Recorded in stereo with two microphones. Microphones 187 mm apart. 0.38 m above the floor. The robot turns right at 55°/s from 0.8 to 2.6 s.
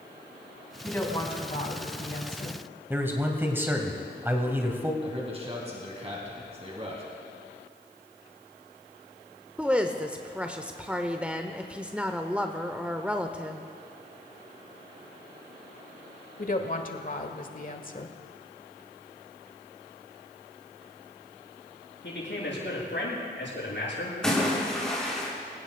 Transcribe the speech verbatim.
You don't want to lie with the answer. There is one thing certain. I will either fall. I heard the shouts of their captain as they rushed. Who is this precious party, then, if he's not a lover or a relative? We don't want to row was the answer. He became as good a friend as good a master.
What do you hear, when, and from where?
0.8 s a woman speaking: 5° left, 3 m; by 2.6 s 105° left, 3 m
2.9 s a man speaking: 10° right (ahead or behind), 2 m
5.0 s a man speaking: 35° right (ahead or behind), 3 m
9.6 s a woman speaking: 5° right (ahead or behind), 0.8 m
16.4 s a woman speaking: 45° left (ahead or behind), 1.4 m
22.0 s a man speaking: 75° left (ahead or behind), 7 m
24.2 s a splash: 5° left (ahead or behind), 5.5 m